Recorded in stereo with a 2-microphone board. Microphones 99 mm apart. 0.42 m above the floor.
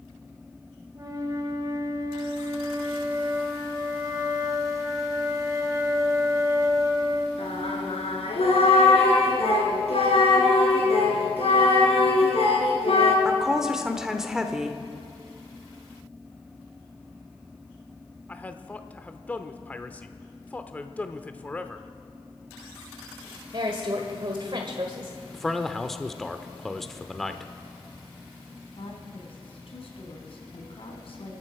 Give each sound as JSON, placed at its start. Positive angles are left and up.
{"t": 0.9, "sound": "a flute", "side_deg": -35, "distance_m": 1.8}
{"t": 7.4, "sound": "singing", "side_deg": 80, "distance_m": 3.5}
{"t": 13.2, "sound": "a woman speaking", "side_deg": -5, "distance_m": 1.1}
{"t": 18.3, "sound": "a man speaking", "side_deg": 15, "distance_m": 0.8}
{"t": 23.5, "sound": "a woman speaking", "side_deg": -55, "distance_m": 1.4}
{"t": 25.3, "sound": "a man speaking", "side_deg": 5, "distance_m": 0.8}
{"t": 28.8, "sound": "a woman speaking", "side_deg": 65, "distance_m": 3.0}